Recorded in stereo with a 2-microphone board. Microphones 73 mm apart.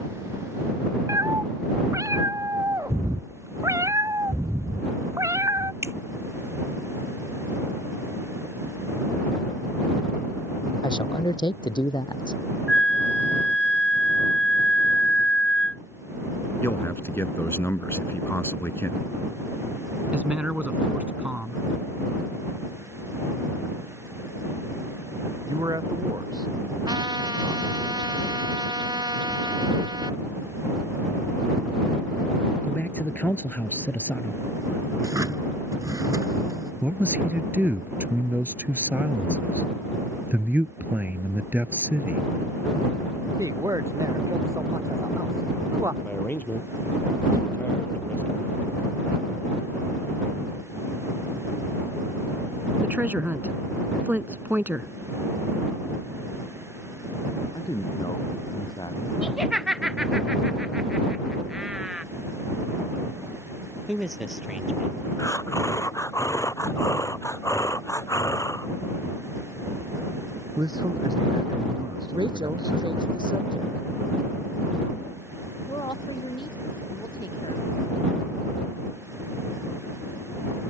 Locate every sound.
1.1 s a cat meowing: 45° right (ahead or behind)
5.8 s dripping: 35° right (ahead or behind)
10.8 s a man speaking: 75° left (ahead or behind)
12.7 s a flute: 15° left (ahead or behind)
16.6 s a man speaking: 35° left (ahead or behind)
20.1 s a man speaking: 20° right (ahead or behind)
25.5 s a man speaking: 60° right (ahead or behind)
26.9 s a trumpet: 70° right (ahead or behind)
32.6 s a man speaking: 25° left (ahead or behind)
35.0 s a drawer: 50° right (ahead or behind)
36.8 s a man speaking: 25° right (ahead or behind)
43.4 s a man speaking: 50° right (ahead or behind)
46.0 s a man speaking: 25° left (ahead or behind)
52.8 s a woman speaking: 25° right (ahead or behind)
57.5 s a man speaking: 80° left
59.2 s laughter: 10° right (ahead or behind)
63.9 s a man speaking: 10° right (ahead or behind)
65.2 s breathing: 40° left (ahead or behind)
70.6 s a man speaking: 60° right (ahead or behind)
72.1 s a woman speaking: 80° right
75.7 s a woman speaking: 85° left